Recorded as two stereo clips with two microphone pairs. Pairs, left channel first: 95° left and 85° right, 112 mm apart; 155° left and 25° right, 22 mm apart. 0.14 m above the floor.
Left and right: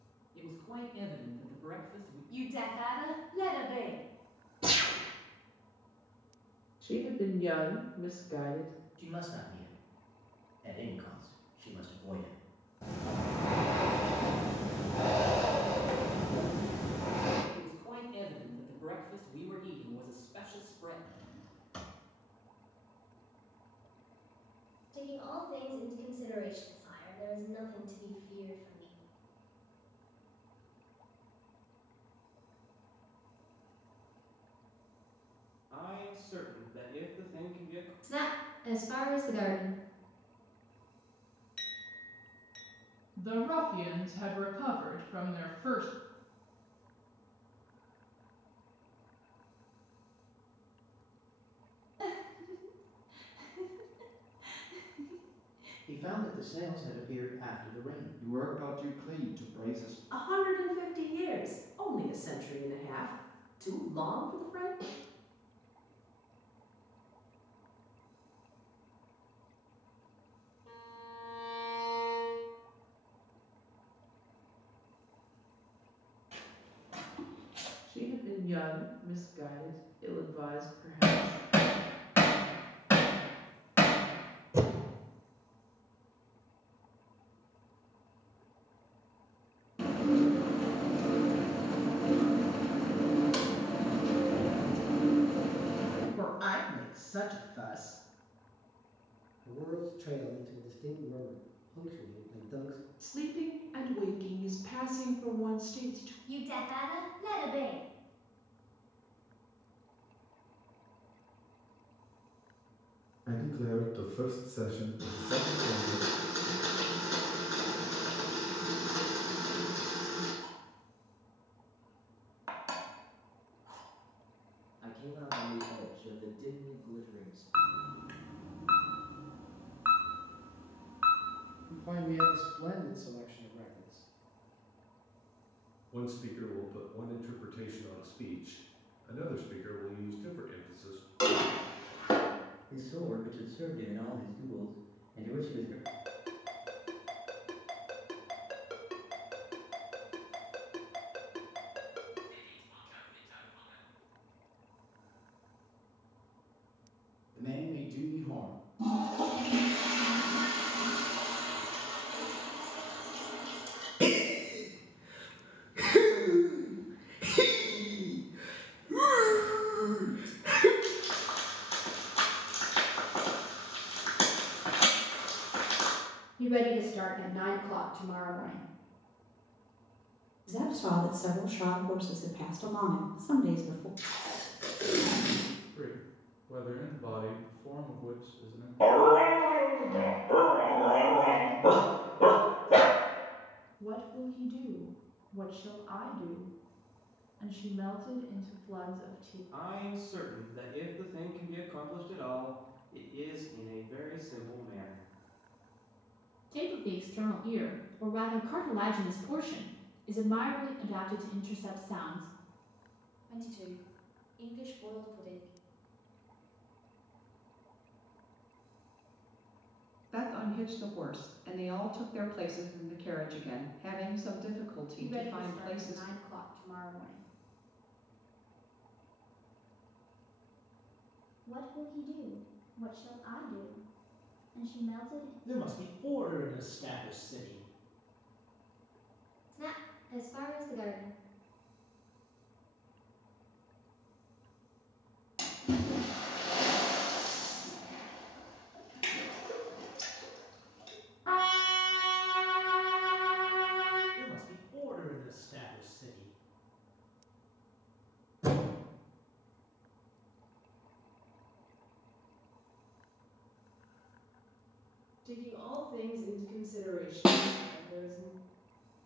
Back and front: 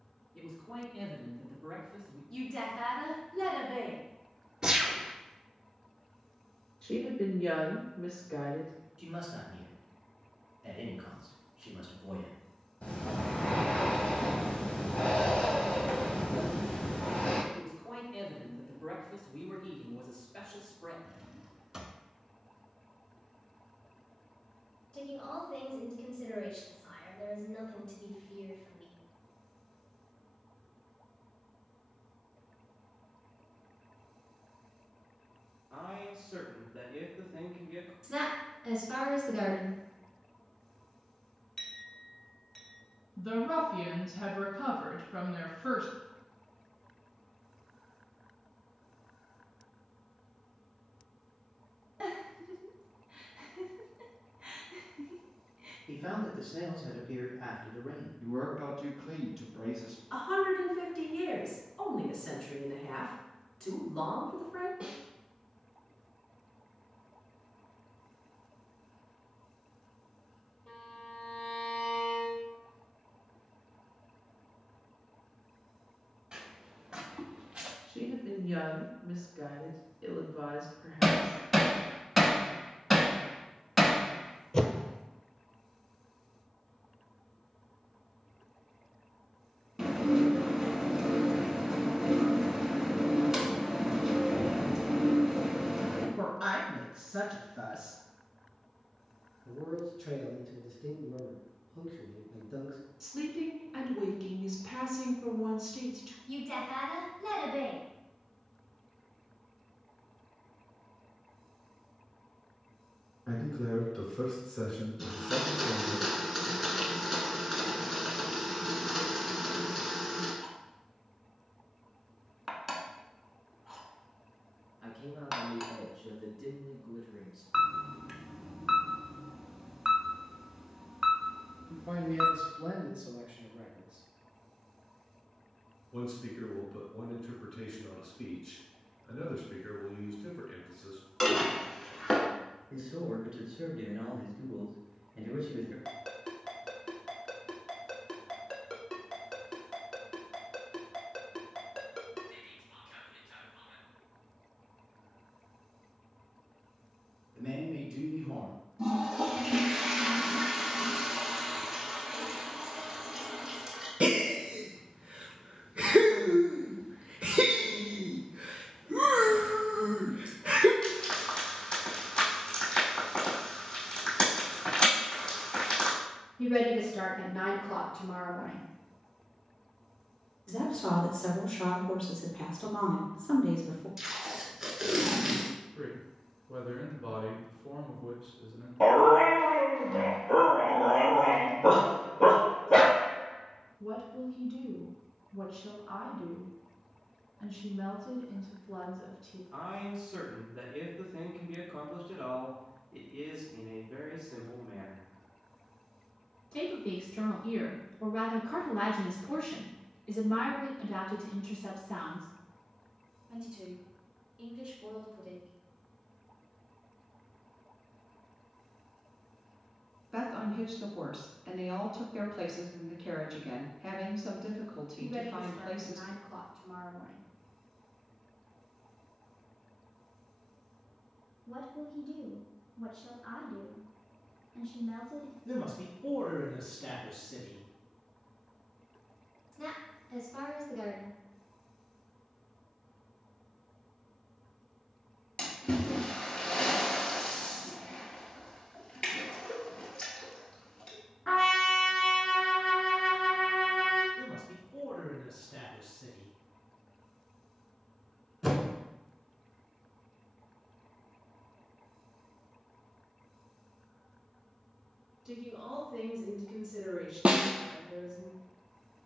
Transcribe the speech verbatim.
It was quite evident that the breakfast... You deaf, Anna? Let her be. She had been young, misguided. She must not meet him. At any cost, she must avoid him. It was quite evident that the breakfast we were eating was a special spread. Taking all things into consideration, sire, there is nothing to be feared from me. I am certain that if the thing can be a... Snap! As far as the garden. The ruffians had recovered from their first... He found that the snails had appeared after the rain. You worked out too clean to praise us. A hundred and fifty years. Only a century and a half. Too long for the French? She had been young, misguided, ill-advised, perhaps. For I'd make such a fuss. The worlds trail into a distinct murmur, punctuated by dunks. Sleeping and waking is passing from one state to... You deaf, Anna? Let her be. I declare the first session of the second chamber. I came out on the edge of the dimly glittering space. You find we have a splendid selection of records. One speaker will put one interpretation on a speech. Another speaker will use different emphasis. His sword, which had served him in all his duels, and to which he was... The man may do me harm. Be ready to start at nine o'clock tomorrow morning. Zeb saw that several shod horses had passed along it some days before. Three. Whether in the body, the form of which is an... What will he do? What shall I do? And she melted into floods of tears. I am certain that if the thing can be accomplished at all, it is in a very simple manner. Tape of the external ear, or rather cartilaginous portion, is admirably adapted to intercept sounds. twenty-two. English boiled pudding. Beth unhitched the horse, and they all took their places in the carriage again, having some difficulty to find to places. At nine o'clock tomorrow morning. What will he do? What shall I do? And she melted. There must be order in an established city. Snap, as far as the garden. There must be order in an established city. Taking all things into consideration, there is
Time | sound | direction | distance
0.3 | a man speaking | 100° left | 1.7 m
2.3 | a woman speaking | 110° left | 1.6 m
4.6 | a gunshot | 75° right | 1.3 m
6.8 | a woman speaking | 110° left | 2.0 m
9.0 | a man speaking | 35° right | 1.7 m
12.8 | breathing | 160° left | 1.0 m
17.5 | a man speaking | 100° left | 2 m
21.1 | a drawer | 15° left | 0.6 m
24.9 | a woman speaking | 130° left | 1.9 m
35.7 | a man speaking | 50° right | 1.7 m
38.0 | a woman speaking | 20° left | 1.4 m
41.6 | a clink | 160° left | 0.6 m
43.2 | a woman speaking | 115° right | 1.5 m
52.0 | a giggle | 50° right | 1.0 m
55.9 | a man speaking | 95° left | 1.7 m
58.2 | a man speaking | 115° right | 1.6 m
60.1 | a woman speaking | 120° left | 1.8 m
64.8 | a snare drum | 50° right | 1.5 m
70.7 | a violin | 100° left | 2 m
76.3 | footsteps | 85° right | 1.4 m
77.9 | a woman speaking | 70° right | 1.3 m
81.0 | hammering | 80° left | 1.0 m
84.5 | a whoosh | 145° right | 0.6 m
89.8 | dishes clattering | 10° left | 0.8 m
96.2 | a woman speaking | 5° right | 1.6 m
99.5 | a man speaking | 175° right | 1.4 m
103.0 | a woman speaking | 25° left | 1.2 m
106.3 | a woman speaking | 135° left | 1.5 m
113.3 | a man speaking | 150° left | 1.4 m
115.0 | a blender | 125° right | 1.4 m
120.4 | cutlery clinking | 105° right | 0.7 m
124.8 | a man speaking | 105° right | 1.4 m
127.5 | a camera shutter | 60° right | 0.6 m
131.7 | a man speaking | 25° right | 1.6 m
135.9 | a man speaking | 140° left | 1.5 m
141.2 | dishes clattering | 85° left | 1.1 m
142.7 | a man speaking | 45° right | 1.9 m
145.8 | a ringtone | 175° right | 0.7 m
152.3 | whispering | 35° right | 1.9 m
157.3 | a man speaking | 45° right | 1.8 m
158.8 | a toilet flushing | 90° right | 1.2 m
164.0 | a gasp | 10° right | 0.9 m
170.8 | frying | 110° left | 2 m
176.4 | a woman speaking | 90° left | 1.8 m
180.5 | a woman speaking | 110° left | 1.5 m
184.0 | tape being pulled | 30° left | 1.0 m
185.8 | a man speaking | 55° left | 1.2 m
188.8 | a dog barking | 100° left | 1.5 m
193.8 | a woman speaking | 160° right | 1.3 m
199.5 | a man speaking | 65° right | 1.7 m
206.5 | a woman speaking | 115° left | 2.0 m
213.3 | a woman speaking | 40° right | 1.6 m
220.1 | a woman speaking | 25° right | 1.0 m
225.0 | a woman speaking | 45° right | 1.0 m
231.5 | a woman speaking | 110° left | 1.4 m
235.4 | a man speaking | 85° left | 2 m
239.5 | a woman speaking | 100° left | 1.5 m
245.4 | a splash | 120° left | 1.3 m
251.3 | a trumpet | 80° left | 0.8 m
254.2 | a man speaking | 145° left | 1.7 m
258.4 | a whoosh | 115° right | 0.8 m
265.2 | a woman speaking | 85° right | 1.8 m
267.2 | a snare drum | straight ahead | 0.6 m